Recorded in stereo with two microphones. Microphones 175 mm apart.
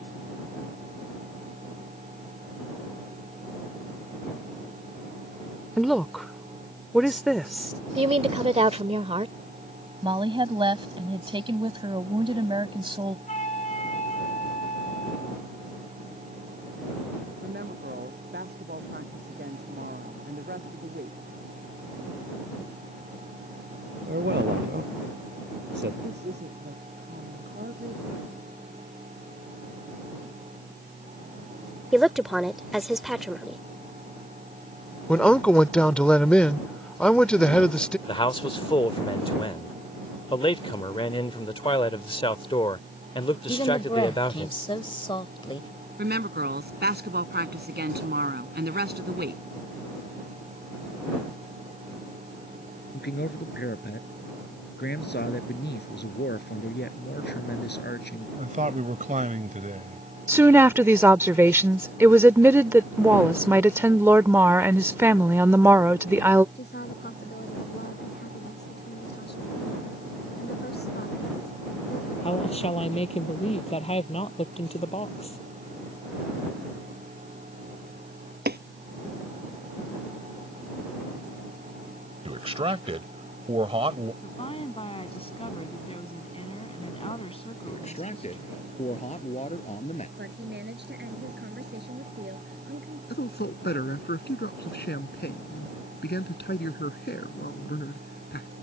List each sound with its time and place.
5.8 s a woman speaking: centre (ahead or behind)
8.0 s a woman speaking: 35° right (ahead or behind)
10.0 s a woman speaking: 30° right (ahead or behind)
13.3 s a flute: 45° left (ahead or behind)
17.4 s a woman speaking: 70° right (ahead or behind)
24.1 s a man speaking: 80° right
26.0 s a woman speaking: 75° right (ahead or behind)
31.9 s a woman speaking: centre (ahead or behind)
35.1 s a man speaking: 5° left (ahead or behind)
38.1 s a man speaking: 30° left (ahead or behind)
43.5 s a woman speaking: 30° left (ahead or behind)
46.0 s a woman speaking: 70° right (ahead or behind)
52.9 s a man speaking: 75° left (ahead or behind)
58.4 s a man speaking: 45° right (ahead or behind)
60.3 s a woman speaking: 15° right (ahead or behind)
66.5 s a woman speaking: 70° left (ahead or behind)
72.2 s a woman speaking: 35° left (ahead or behind)
78.5 s tapping: 70° right (ahead or behind)
82.2 s a man speaking: 35° right (ahead or behind)
84.2 s a woman speaking: 35° left (ahead or behind)
87.7 s a man speaking: 40° left (ahead or behind)
90.2 s a woman speaking: 80° right
93.1 s a man speaking: 75° left (ahead or behind)